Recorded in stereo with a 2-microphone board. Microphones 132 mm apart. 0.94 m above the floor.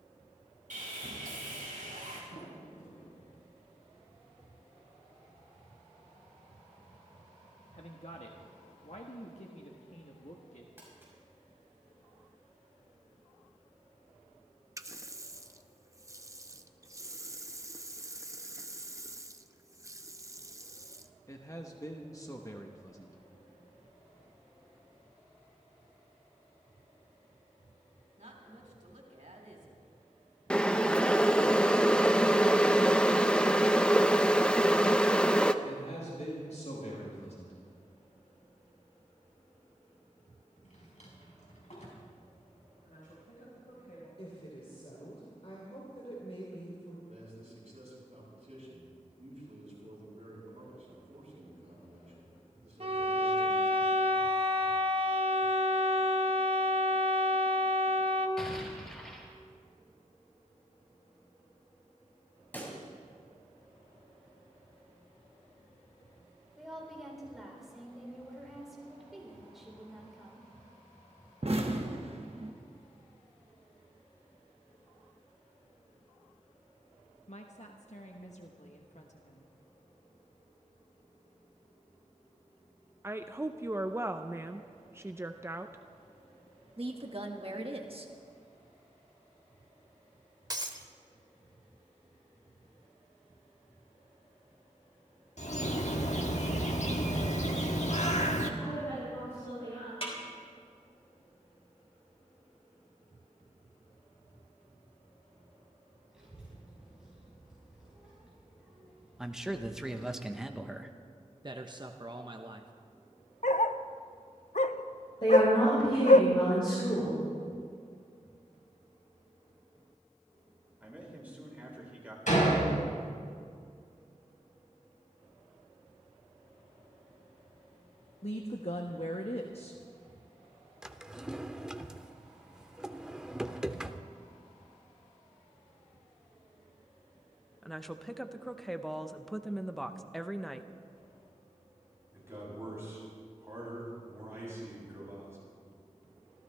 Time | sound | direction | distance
0.7 | sawing | 75° right (ahead or behind) | 5 m
2.3 | a sliding door | 70° left (ahead or behind) | 4.5 m
7.7 | a man speaking | 60° left (ahead or behind) | 1.3 m
10.8 | crumpling | 15° right (ahead or behind) | 6.5 m
14.8 | a running tap | 25° right (ahead or behind) | 0.6 m
21.3 | a man speaking | 25° left (ahead or behind) | 1.0 m
28.2 | a woman speaking | 70° right (ahead or behind) | 3.5 m
30.5 | boiling | 10° left (ahead or behind) | 0.5 m
35.6 | a man speaking | 60° left (ahead or behind) | 5.5 m
40.6 | a drawer | 60° left (ahead or behind) | 4.5 m
42.8 | a woman speaking | 85° left | 4.5 m
44.2 | a woman speaking | 50° left (ahead or behind) | 3 m
47.1 | a man speaking | 55° right (ahead or behind) | 8 m
52.8 | a violin | 45° right (ahead or behind) | 1.3 m
58.4 | an explosion | 5° left (ahead or behind) | 4 m
62.5 | a pop | 15° left (ahead or behind) | 3 m
66.6 | a woman speaking | centre (ahead or behind) | 4 m
71.4 | an explosion | 50° right (ahead or behind) | 1.3 m
77.3 | a woman speaking | 60° left (ahead or behind) | 1.1 m
83.0 | a woman speaking | 20° right (ahead or behind) | 0.5 m
86.8 | a woman speaking | 45° right (ahead or behind) | 1.7 m
90.5 | breaking glass | 30° right (ahead or behind) | 1.0 m
95.4 | a bird | 60° left (ahead or behind) | 1.3 m
98.6 | a woman speaking | 20° left (ahead or behind) | 8 m
100.0 | a snare drum | 45° left (ahead or behind) | 3 m
106.1 | a child speaking | 5° right (ahead or behind) | 5 m
109.2 | a man speaking | 5° right (ahead or behind) | 1.0 m
111.4 | a man speaking | 35° right (ahead or behind) | 0.9 m
113.4 | a dog barking | 65° left (ahead or behind) | 0.6 m
115.2 | a woman speaking | 40° left (ahead or behind) | 4.5 m
120.8 | a man speaking | 10° right (ahead or behind) | 4 m
122.3 | a door slam | 70° left (ahead or behind) | 4.5 m
128.2 | a woman speaking | 50° left (ahead or behind) | 0.9 m
130.8 | a drawer | 5° right (ahead or behind) | 0.7 m
137.6 | a woman speaking | centre (ahead or behind) | 0.8 m
142.1 | a man speaking | 20° right (ahead or behind) | 7.5 m